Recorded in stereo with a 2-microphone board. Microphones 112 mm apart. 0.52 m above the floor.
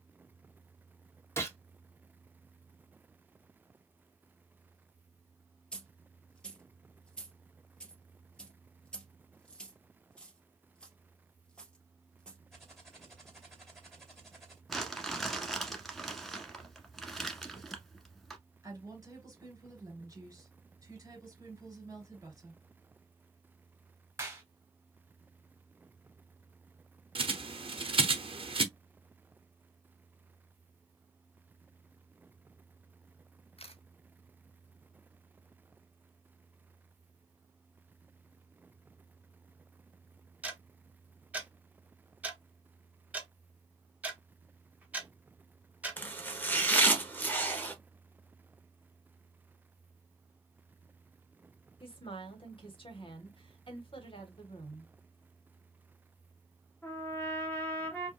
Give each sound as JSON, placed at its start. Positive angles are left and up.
{"t": 1.4, "sound": "a gunshot", "side_deg": 25, "distance_m": 1.1}
{"t": 5.7, "sound": "a dropped coin", "side_deg": 10, "distance_m": 1.6}
{"t": 12.5, "sound": "typing on a keyboard", "side_deg": 0, "distance_m": 2.5}
{"t": 14.7, "sound": "crumpling", "side_deg": 0, "distance_m": 1.0}
{"t": 18.6, "sound": "a woman speaking", "side_deg": -25, "distance_m": 3.0}
{"t": 24.2, "sound": "a clap", "side_deg": -25, "distance_m": 1.4}
{"t": 27.1, "sound": "a bird", "side_deg": -50, "distance_m": 0.9}
{"t": 33.6, "sound": "a camera shutter", "side_deg": 60, "distance_m": 0.7}
{"t": 40.4, "sound": "ticking", "side_deg": -15, "distance_m": 1.1}
{"t": 46.0, "sound": "chopping", "side_deg": 15, "distance_m": 1.1}
{"t": 51.8, "sound": "a woman speaking", "side_deg": 50, "distance_m": 1.4}
{"t": 56.8, "sound": "a trumpet", "side_deg": 15, "distance_m": 1.9}